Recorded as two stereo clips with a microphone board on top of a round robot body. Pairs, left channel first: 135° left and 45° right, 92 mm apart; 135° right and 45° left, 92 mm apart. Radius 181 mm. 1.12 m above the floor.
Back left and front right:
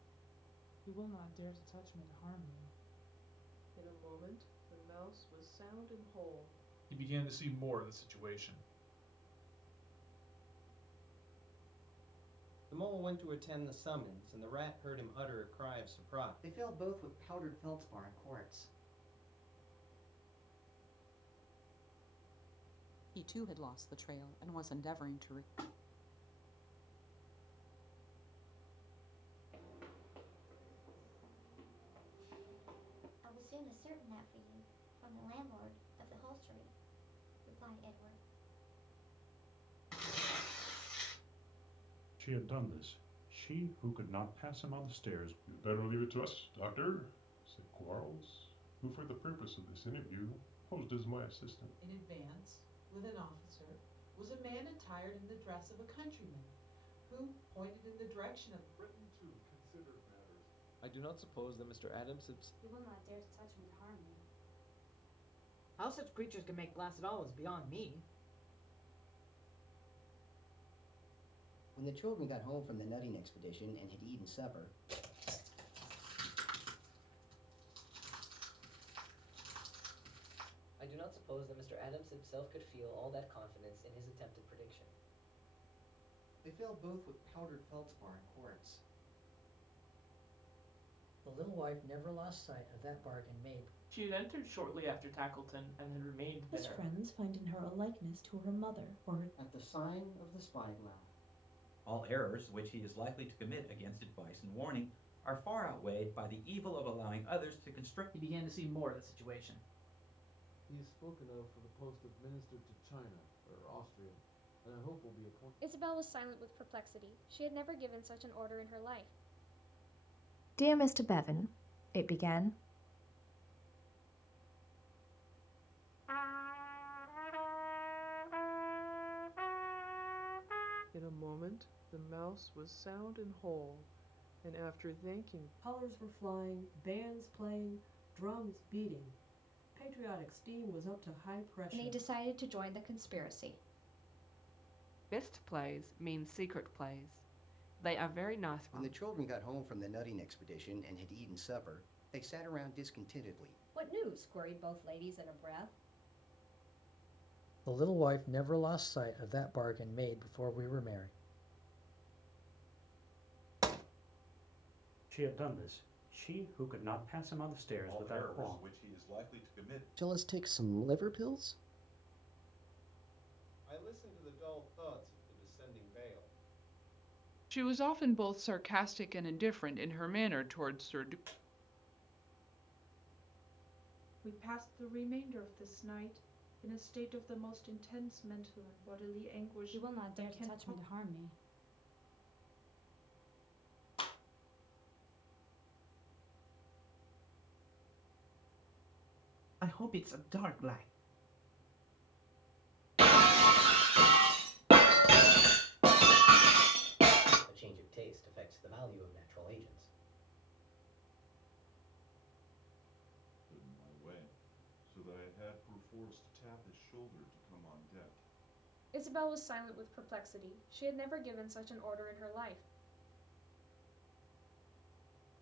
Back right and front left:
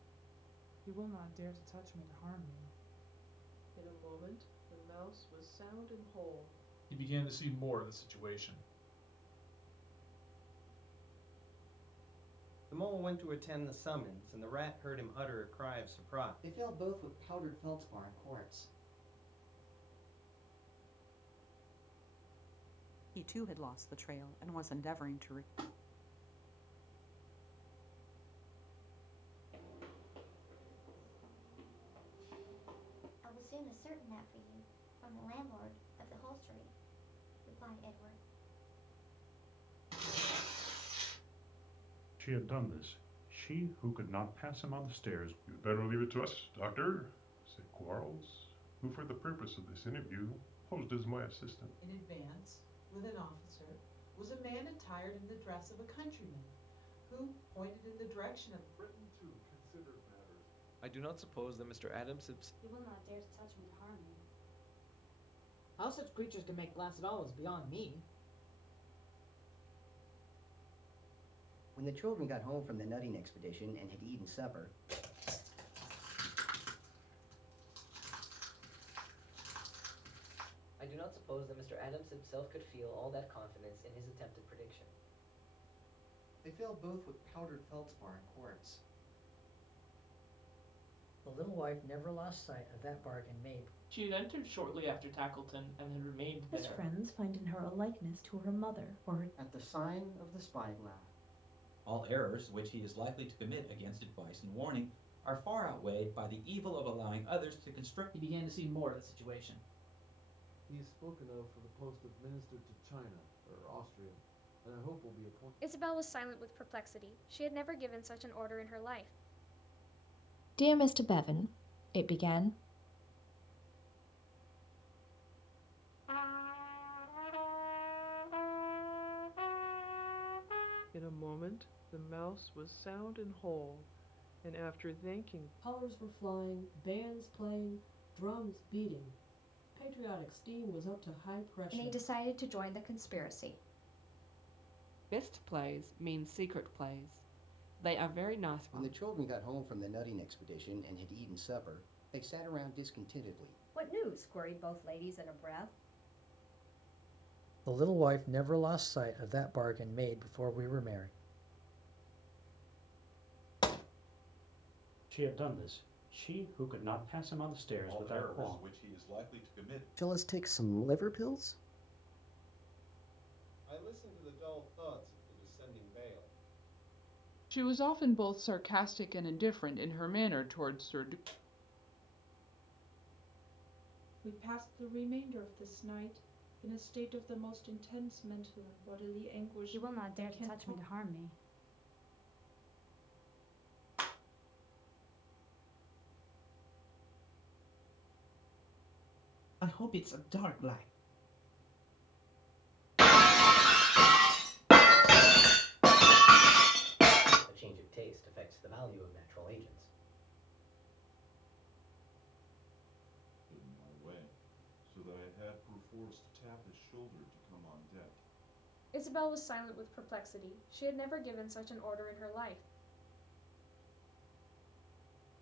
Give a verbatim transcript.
You will not dare to touch me to harm me. In a moment, the mouse was sound and whole. He began to see more of the situation. The mole went to attend the summons, and the rat heard him utter a cry of surprise. They failed both with powdered feldspar and quartz. He too had lost the trail and was endeavoring to re- I'll be soon ascertain that for you from the landlord of the hostelry, replied Edward. She had done this. She who could not pass him on the stairs. You'd better leave it to us, Doctor, said Quarles, who for the purpose of this interview posed as my assistant. In advance, with an officer, was a man attired in the dress of a countryman, who pointed in the direction of Britain to consider matters. I do not suppose that Mister Adams is... You will not dare to touch me to harm me. How such creatures can make glass at all is beyond me. When the children got home from the nutting expedition and had eaten supper, I do not suppose that Mister Adams himself could feel all that confidence in his attempted prediction. They failed both with powdered feldspar and quartz. The little wife never lost sight of that bargain made. She had entered shortly after Tackleton and had remained there. His friends find in her a likeness to her mother, or her... At the sign of the spyglass. All errors which he is likely to commit against advice and warning are far outweighed by the evil of allowing others to construct... He began to see more of the situation. He is spoken of for the post of Minister to China, or Austria, and I hope will be appointed. Isabel was silent with perplexity. She had never given such an order in her life. Dear Mister Bevan, it began. In a moment, the mouse was sound and whole, and after thanking... Colors were flying, bands playing, drums beating. Patriotic steam was up to high pressure. And he decided to join the conspiracy. Best plays mean secret plays. They are very nice. When the children got home from the nutting expedition and had eaten supper, they sat around discontentedly. What news? Queried both ladies in a breath. The little wife never lost sight of that bargain made before we were married. She had done this. She who could not pass him on the stairs All without qualm. Which he is likely to commit. Shall us take some liver pills? I listened to the dull thuds of the descending veil. She was often both sarcastic and indifferent in her manner towards Sir Du... We passed the remainder of this night in a state of the most intense mental and bodily anguish. You will not dare to touch me to harm me. I hope it's a dark light. A change of taste affects the value of natural agents. In my way, so that I had perforce to tap his shoulder to come on deck. Isabel was silent with perplexity. She had never given such an order in her life.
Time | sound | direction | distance
0.9 | a woman speaking | 95° left | 1.2 m
3.8 | a woman speaking | straight ahead | 1.8 m
6.9 | a man speaking | 95° right | 2 m
12.7 | a man speaking | 25° right | 1.9 m
16.4 | a man speaking | 35° left | 3 m
23.1 | a woman speaking | 165° left | 0.8 m
25.6 | a splash | 65° left | 2.5 m
29.5 | footsteps | 35° left | 3.5 m
33.2 | a woman speaking | 65° right | 3 m
39.9 | tearing paper | 55° left | 3.5 m
42.2 | a man speaking | 30° right | 1.3 m
45.5 | a man speaking | 150° left | 1.4 m
51.8 | a woman speaking | 85° right | 3 m
58.8 | a man speaking | 20° right | 4.5 m
60.8 | a man speaking | 130° left | 1.0 m
62.6 | a woman speaking | 5° left | 3 m
65.8 | a man speaking | 140° right | 1.1 m
71.8 | a man speaking | 115° left | 1.3 m
74.9 | tearing paper | 25° right | 4 m
80.8 | a man speaking | 30° right | 4 m
86.4 | a man speaking | 40° right | 3.5 m
91.2 | a man speaking | 65° right | 2.5 m
93.9 | a woman speaking | 15° left | 2 m
96.5 | a woman speaking | 30° right | 1.1 m
99.4 | a man speaking | 130° left | 1.9 m
101.9 | a man speaking | 70° left | 2 m
108.1 | a man speaking | 30° left | 1.4 m
110.7 | a man speaking | 85° left | 1.2 m
115.6 | a woman speaking | 50° right | 0.9 m
120.6 | a woman speaking | 165° right | 0.5 m
126.1 | a trumpet | 150° right | 0.5 m
130.9 | a woman speaking | 75° right | 0.7 m
135.6 | a woman speaking | 105° right | 1.9 m
141.7 | a woman speaking | 85° right | 1.5 m
145.1 | a woman speaking | 50° left | 0.6 m
148.7 | a man speaking | 40° left | 1.1 m
153.8 | a woman speaking | 70° right | 1.3 m
157.7 | a man speaking | 90° left | 0.5 m
163.6 | a gunshot | 95° right | 0.9 m
165.1 | a man speaking | 15° left | 1.9 m
167.9 | a man speaking | 5° left | 3 m
170.0 | a man speaking | 80° right | 0.6 m
173.7 | a man speaking | 40° left | 4 m
177.5 | a woman speaking | 135° right | 0.8 m
181.3 | a squeak | 20° left | 1.8 m
184.2 | a woman speaking | 35° left | 2 m
189.7 | a woman speaking | 30° right | 1.0 m
194.0 | a clap | 115° left | 1.1 m
199.6 | a man speaking | 115° right | 0.8 m
203.0 | breaking glass | 45° right | 0.5 m
207.5 | a man speaking | 30° right | 4 m
213.5 | a man speaking | 60° left | 1.8 m
218.9 | a woman speaking | 90° right | 1.5 m